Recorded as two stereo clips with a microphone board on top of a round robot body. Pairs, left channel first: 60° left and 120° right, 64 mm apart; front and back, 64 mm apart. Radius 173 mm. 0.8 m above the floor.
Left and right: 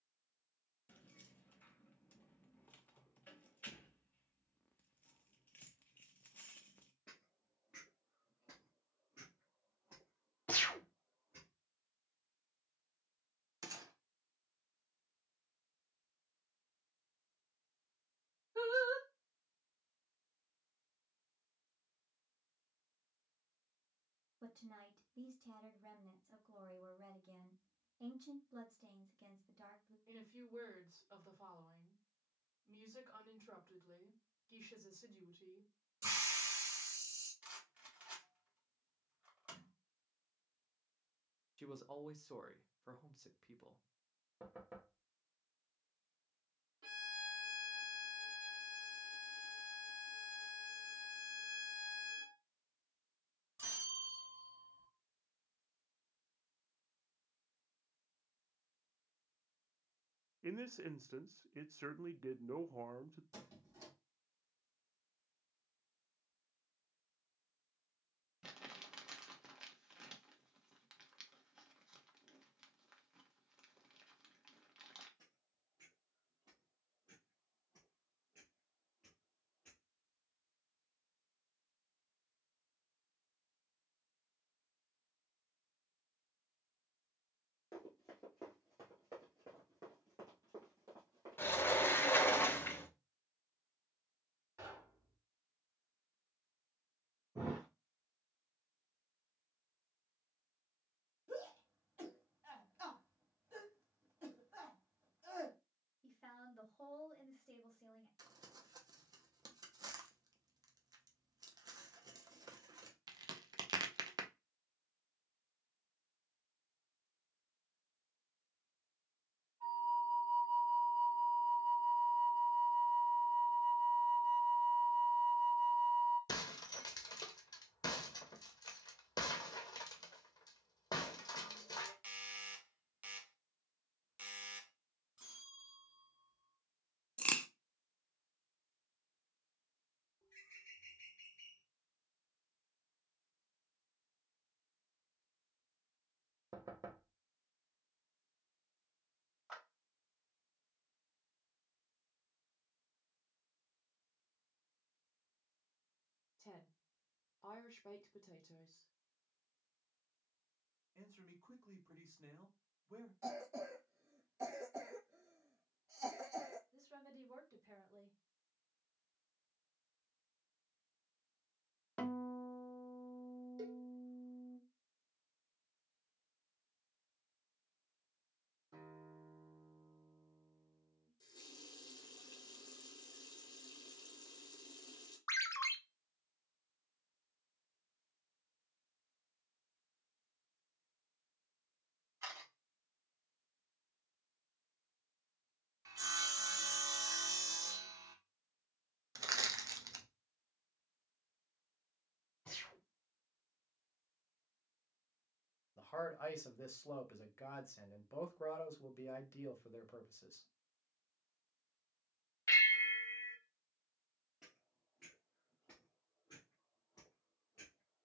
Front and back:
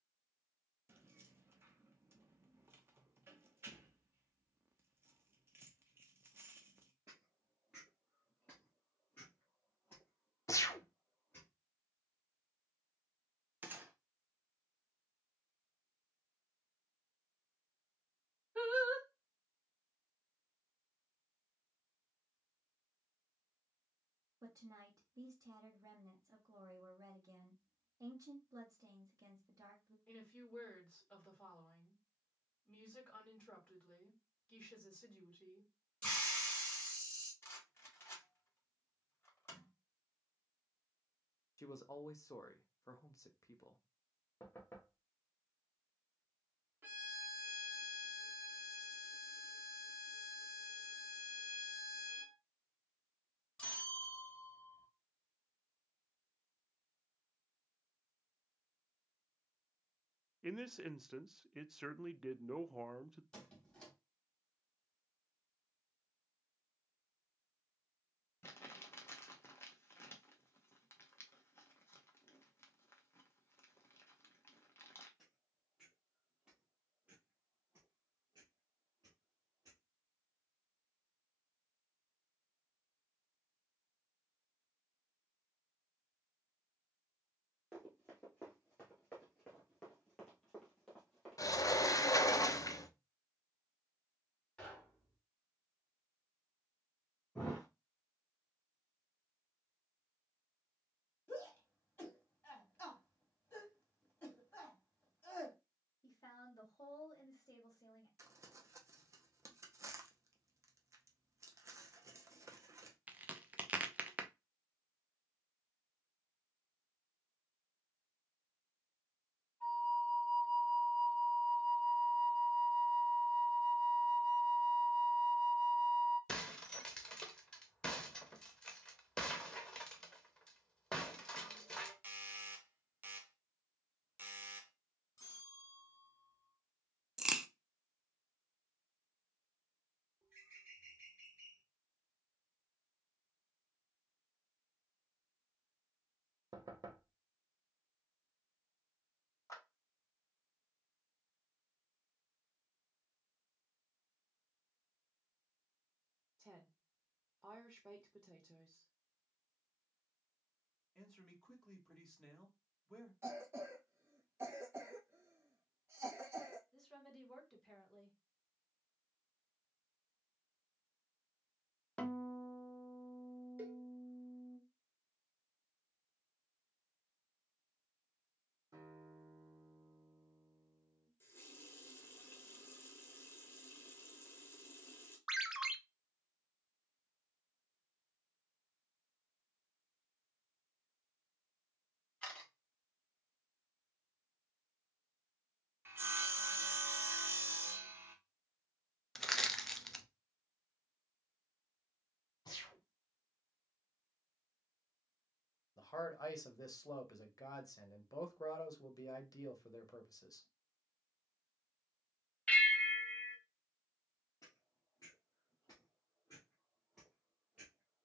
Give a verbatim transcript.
But tonight these tattered remnants of glory were red again, ancient bloodstains against the dark blue. In a few words of the following: music uninterruptedly, Guiche's assiduity. She was always sorry for homesick people. In this instance, it certainly did no harm to... He found the hole in the stable ceiling. ten. Irish baked potatoes. Answer me quickly, pretty snail. Where? This remedy worked, apparently. The hard ice of this slope is a godsend, and both grottos will be ideal for their purposes.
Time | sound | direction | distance
0.9 | keys jangling | 125° left | 0.6 m
7.1 | footsteps | 130° left | 0.8 m
10.5 | a gunshot | 5° left | 0.9 m
13.6 | a gunshot | 120° right | 1.1 m
18.6 | singing | 115° right | 1.1 m
24.4 | a woman speaking | 155° right | 1.4 m
30.1 | a woman speaking | 75° right | 2 m
36.0 | a hiss | 75° right | 2.5 m
37.4 | a rattle | 50° right | 1.8 m
41.6 | a man speaking | 30° right | 0.7 m
44.4 | knocking | 55° right | 1.2 m
46.8 | a violin | 125° right | 0.8 m
53.6 | a bell | 75° right | 2.5 m
60.4 | a man speaking | 100° right | 0.5 m
63.3 | a squeak | 80° right | 2 m
68.4 | crumpling | 45° right | 1.1 m
75.2 | footsteps | 90° right | 2.0 m
87.7 | running footsteps | 90° left | 0.8 m
91.4 | a sliding door | 10° left | 0.6 m
94.6 | knocking | 75° right | 1.8 m
97.3 | a thud | 75° right | 2.5 m
101.3 | a shout | 65° right | 2.5 m
106.0 | a woman speaking | 20° right | 1.6 m
108.2 | crumpling | 140° right | 0.9 m
113.1 | a crack | 115° right | 0.6 m
119.6 | a flute | 75° right | 1.8 m
126.3 | breaking glass | 80° left | 0.7 m
132.0 | a doorbell | 160° right | 0.9 m
135.2 | a bell | 40° right | 1.5 m
137.2 | a crack | 110° left | 0.7 m
140.2 | a bird | 115° left | 0.8 m
146.5 | knocking | 155° right | 0.7 m
149.5 | a clap | 40° right | 1.9 m
156.4 | a woman speaking | 105° left | 0.8 m
160.9 | a man speaking | 80° right | 1.9 m
163.2 | a cough | 145° right | 1.2 m
166.7 | a woman speaking | 85° right | 1.8 m
172.0 | a guitar | 40° left | 0.9 m
173.6 | a cowbell | 115° right | 0.8 m
178.7 | a guitar | 145° right | 0.6 m
181.2 | a running tap | 55° left | 0.7 m
185.3 | a ringtone | 100° left | 0.6 m
192.2 | a camera shutter | 75° right | 1.3 m
195.8 | sawing | 130° right | 0.9 m
199.2 | crushing | 85° right | 0.6 m
202.4 | a gunshot | 15° right | 1.9 m
205.8 | a man speaking | 15° left | 1.0 m
212.5 | a bell | 65° left | 1.0 m
214.4 | footsteps | 35° right | 1.2 m